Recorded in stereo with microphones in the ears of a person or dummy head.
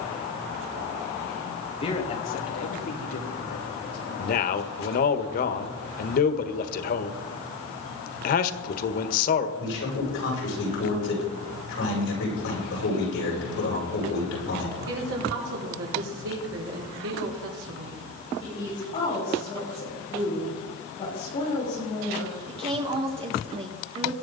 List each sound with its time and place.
1.8 s a man speaking: 40° left (ahead or behind), 2 m; by 4.1 s 75° left (ahead or behind), 3.5 m
4.2 s a man speaking: 50° left (ahead or behind), 1.5 m
9.6 s a man speaking: 75° left (ahead or behind), 9.5 m
14.9 s a woman speaking: 70° right (ahead or behind), 3.5 m
18.4 s a woman speaking: 35° left (ahead or behind), 9 m
22.5 s a woman speaking: 25° right (ahead or behind), 1.9 m